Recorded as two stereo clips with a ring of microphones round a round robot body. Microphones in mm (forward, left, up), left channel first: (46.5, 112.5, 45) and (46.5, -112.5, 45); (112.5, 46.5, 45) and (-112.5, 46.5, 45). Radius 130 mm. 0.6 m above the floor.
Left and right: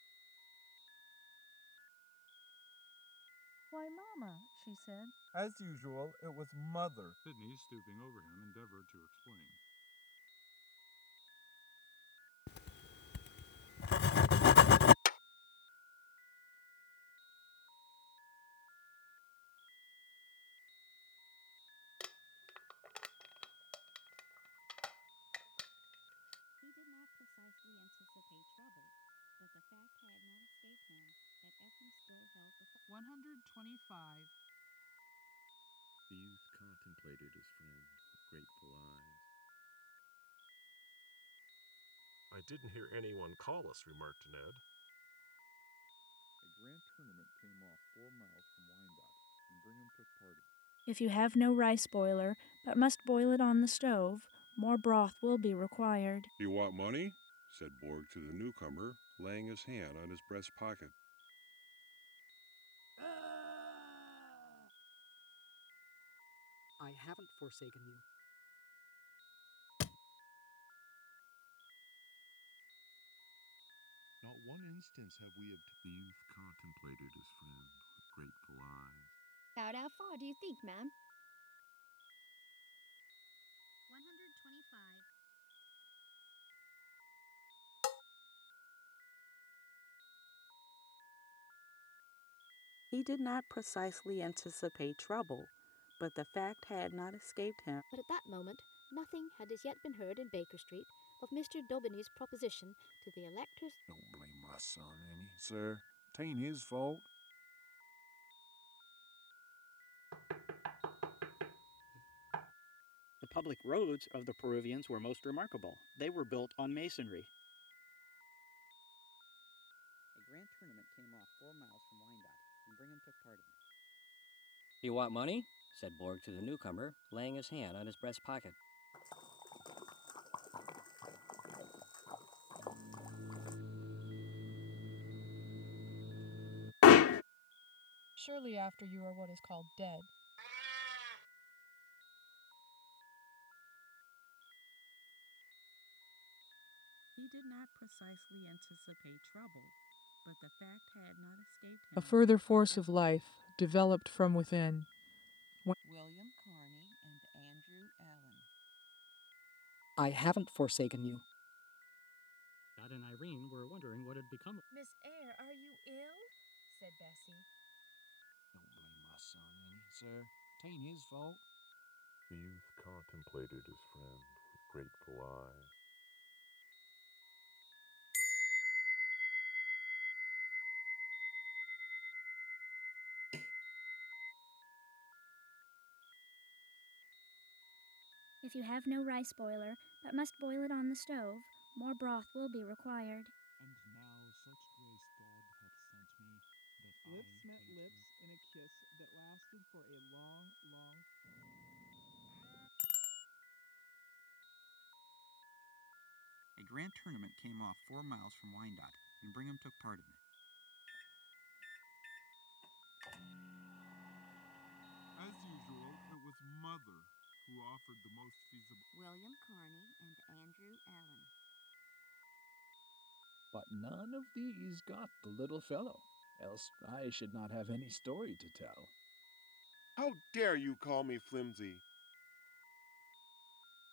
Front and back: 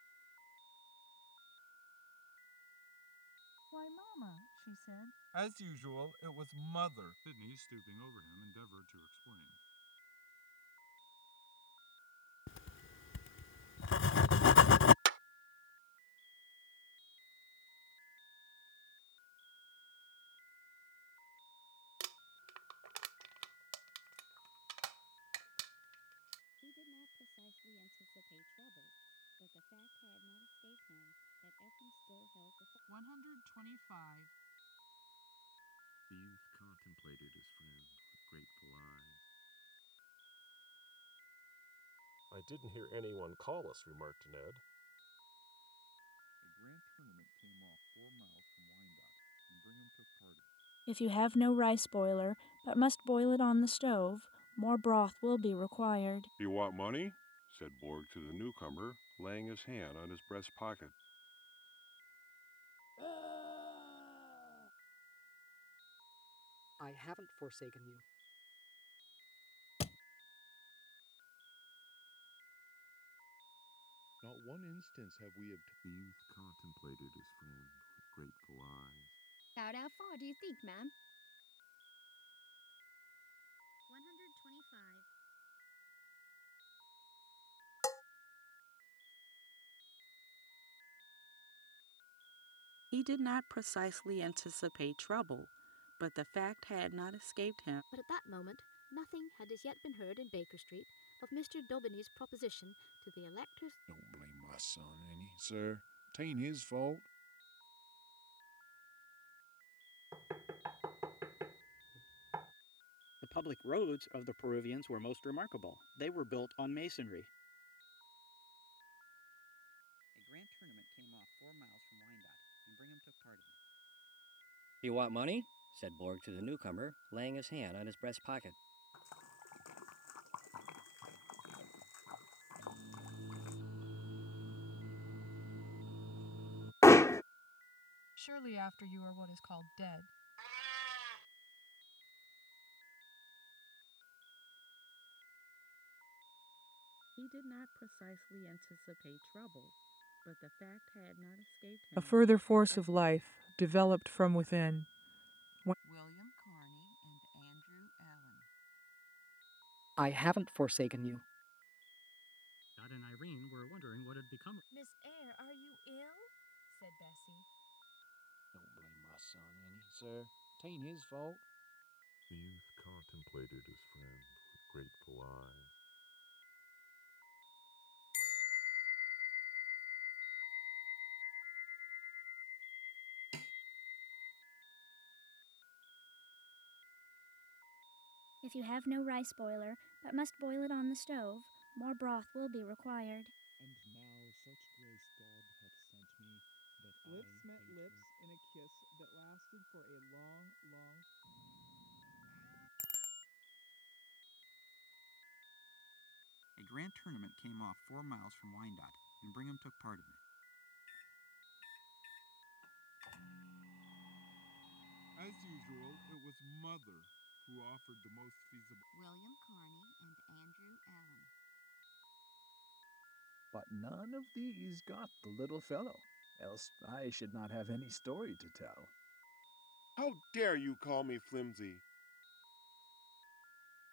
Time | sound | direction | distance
3.7 | a woman speaking | straight ahead | ?
5.3 | a man speaking | 170° right | ?
7.2 | a man speaking | 175° right | ?
12.5 | writing | 40° left | ?
15.1 | a clap | 145° left | ?
22.0 | crumpling | 175° left | ?
26.6 | a woman speaking | 65° right | ?
32.9 | a woman speaking | straight behind | ?
36.1 | a man speaking | 35° right | ?
42.3 | a man speaking | 110° right | ?
46.4 | a man speaking | straight behind | ?
50.9 | a woman speaking | 55° left | ?
56.4 | a man speaking | 80° right | ?
63.0 | a shout | 75° right | ?
66.8 | a man speaking | 85° left | ?
69.8 | a thud | 60° left | ?
74.2 | a man speaking | 95° right | ?
75.8 | a man speaking | 75° right | ?
79.6 | a woman speaking | 40° right | ?
83.9 | a woman speaking | 125° right | ?
87.8 | a bell | 75° left | ?
92.9 | a woman speaking | 170° left | ?
97.9 | a woman speaking | 30° left | ?
103.9 | a man speaking | 160° right | ?
110.1 | knocking | 100° right | ?
113.2 | a man speaking | 45° left | ?
120.2 | a man speaking | 165° left | ?
124.8 | a man speaking | 145° left | ?
128.9 | a splash | 15° left | ?
132.6 | a microwave | 145° right | ?
136.8 | hammering | 75° left | ?
138.2 | a woman speaking | 25° right | ?
140.4 | a cat meowing | 140° right | ?
147.2 | a woman speaking | 95° right | ?
152.0 | a woman speaking | 115° left | ?
155.8 | a woman speaking | 25° right | ?
160.0 | a man speaking | 105° left | ?
162.8 | a man speaking | 25° left | ?
164.7 | a woman speaking | 45° right | ?
168.5 | a man speaking | 95° left | ?
172.3 | a man speaking | 5° left | ?
178.1 | a bell | straight ahead | ?
183.3 | a snare drum | 155° right | ?
188.4 | a woman speaking | 135° right | ?
193.6 | a woman speaking | 115° right | ?
197.1 | a woman speaking | 130° right | ?
201.2 | a phone buzzing | 10° right | ?
202.8 | a bicycle bell | 80° left | ?
206.6 | a man speaking | 50° right | ?
210.9 | a microwave | straight ahead | ?
215.2 | a man speaking | 130° left | ?
218.9 | a woman speaking | 10° left | ?
223.5 | a man speaking | 120° right | ?
230.0 | a man speaking | 45° left | ?